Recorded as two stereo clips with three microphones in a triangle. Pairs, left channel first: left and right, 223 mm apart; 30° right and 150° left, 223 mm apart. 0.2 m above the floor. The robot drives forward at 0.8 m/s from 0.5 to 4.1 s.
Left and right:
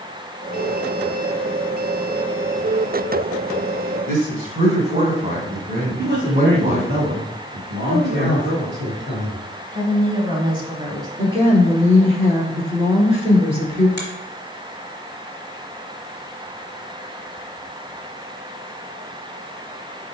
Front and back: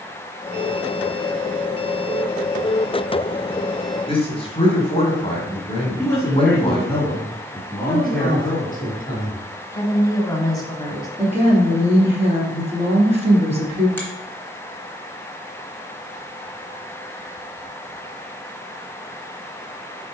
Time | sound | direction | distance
4.1 | a man speaking | 75° right | 1.5 m
6.0 | a man speaking | 110° right | 2 m
7.8 | a man speaking | 95° right | 2.5 m
9.7 | a woman speaking | 70° right | 1.1 m
11.2 | a woman speaking | 155° right | 3 m
14.0 | a finger snap | 110° right | 2 m